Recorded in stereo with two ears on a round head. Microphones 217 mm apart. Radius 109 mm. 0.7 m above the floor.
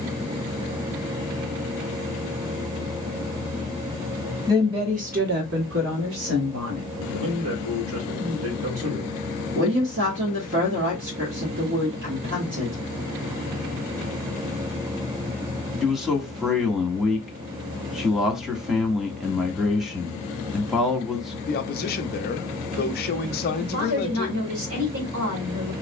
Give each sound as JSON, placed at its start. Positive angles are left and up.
{"t": 4.5, "sound": "a woman speaking", "side_deg": -15, "distance_m": 1.1}
{"t": 7.0, "sound": "a man speaking", "side_deg": -70, "distance_m": 2.0}
{"t": 9.6, "sound": "a woman speaking", "side_deg": -55, "distance_m": 1.3}
{"t": 15.8, "sound": "a man speaking", "side_deg": 0, "distance_m": 1.0}
{"t": 21.5, "sound": "a man speaking", "side_deg": 45, "distance_m": 0.7}
{"t": 23.6, "sound": "a woman speaking", "side_deg": -65, "distance_m": 2.0}